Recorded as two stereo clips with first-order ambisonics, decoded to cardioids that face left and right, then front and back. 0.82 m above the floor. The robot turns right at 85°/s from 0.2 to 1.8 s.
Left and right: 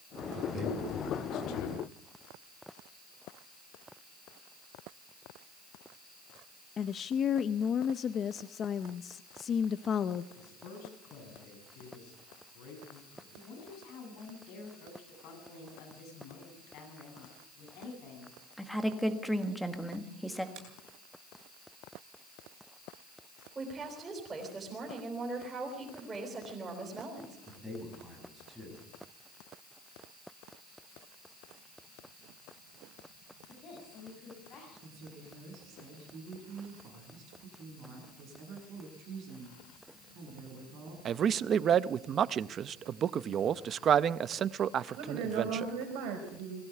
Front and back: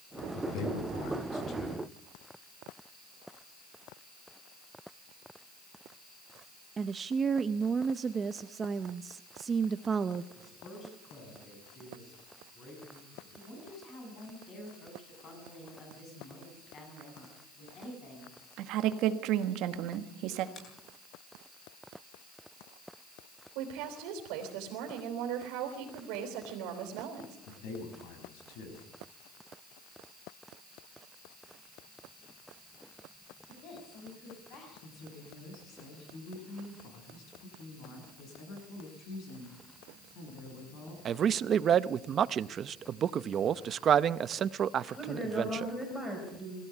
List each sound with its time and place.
0.3 s a man speaking: 40° right, 3.5 m; by 1.9 s 85° left, 3.5 m
6.8 s a woman speaking: 125° left, 0.6 m
10.3 s a man speaking: 65° left, 7.5 m
13.3 s a woman speaking: 55° left, 8.5 m
18.6 s a woman speaking: straight behind, 1.5 m
20.6 s a finger snap: 50° right, 9 m
23.6 s a woman speaking: 165° right, 4 m
27.5 s a man speaking: straight ahead, 6.5 m
33.5 s a woman speaking: 35° left, 6.5 m
34.8 s a woman speaking: 40° right, 7.5 m
41.0 s a man speaking: 135° right, 0.5 m
45.0 s a woman speaking: 85° right, 4.5 m